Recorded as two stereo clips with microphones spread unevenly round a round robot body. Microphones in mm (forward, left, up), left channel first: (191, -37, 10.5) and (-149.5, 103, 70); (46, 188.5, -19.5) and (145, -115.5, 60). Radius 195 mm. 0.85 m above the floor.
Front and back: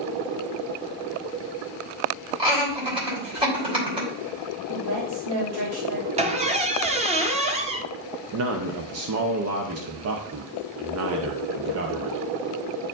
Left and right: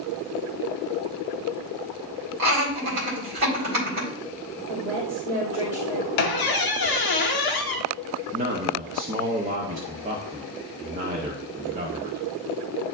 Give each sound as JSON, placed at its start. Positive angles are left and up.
{"t": 2.4, "sound": "laughter", "azimuth_deg": -125, "distance_m": 3.0}
{"t": 4.7, "sound": "a woman speaking", "azimuth_deg": -175, "distance_m": 2.5}
{"t": 6.2, "sound": "a squeak", "azimuth_deg": 85, "distance_m": 0.8}
{"t": 8.3, "sound": "a man speaking", "azimuth_deg": -150, "distance_m": 0.6}